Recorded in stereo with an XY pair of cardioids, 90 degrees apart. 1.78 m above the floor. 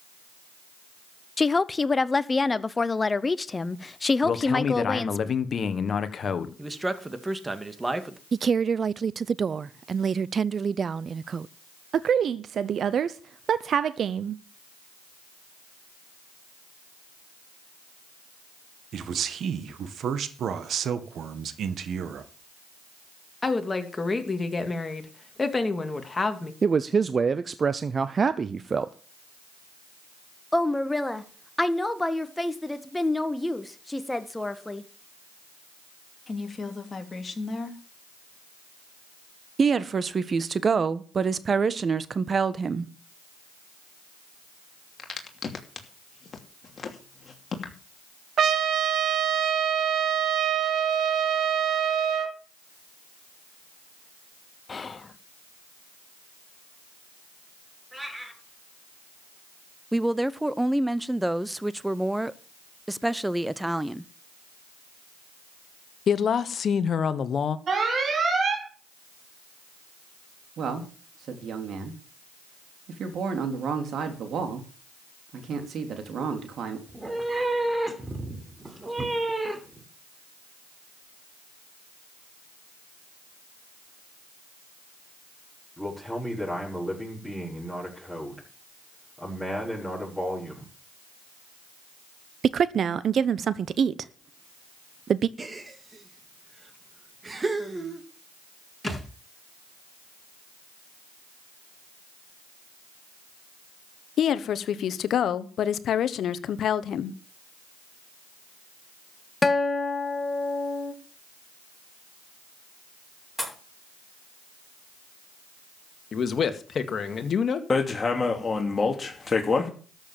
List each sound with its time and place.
1.4 s a woman speaking: 30° left, 0.8 m
4.2 s a man speaking: 50° left, 1.6 m
6.6 s a man speaking: 15° right, 2 m
8.3 s a woman speaking: 45° right, 0.6 m
11.9 s a woman speaking: 65° right, 0.7 m
18.9 s a man speaking: 65° right, 1.9 m
23.4 s a woman speaking: 25° left, 2.5 m
26.6 s a man speaking: 40° right, 0.7 m
30.5 s a woman speaking: 10° left, 1.5 m
36.3 s a woman speaking: 30° left, 3 m
39.6 s a woman speaking: 45° right, 1.2 m
45.0 s a crack: 45° left, 2.5 m
48.4 s a trumpet: 65° right, 2 m
54.7 s whispering: 35° left, 0.9 m
57.9 s a cat meowing: 5° right, 6.5 m
59.9 s a woman speaking: 5° right, 0.8 m
66.1 s a woman speaking: 55° left, 1.2 m
67.7 s an alarm: 50° right, 4.5 m
70.6 s a man speaking: 65° right, 3.5 m
76.9 s a cat meowing: 20° right, 3 m
85.8 s a man speaking: straight ahead, 6.5 m
92.4 s a woman speaking: 60° right, 0.9 m
95.4 s a gasp: 25° right, 2.5 m
98.8 s a thud: 5° right, 7 m
104.2 s a woman speaking: 70° left, 1.1 m
109.4 s a guitar: 25° left, 2 m
113.4 s a pop: straight ahead, 7 m
116.1 s a man speaking: 55° left, 2 m
117.7 s hammering: 35° left, 3 m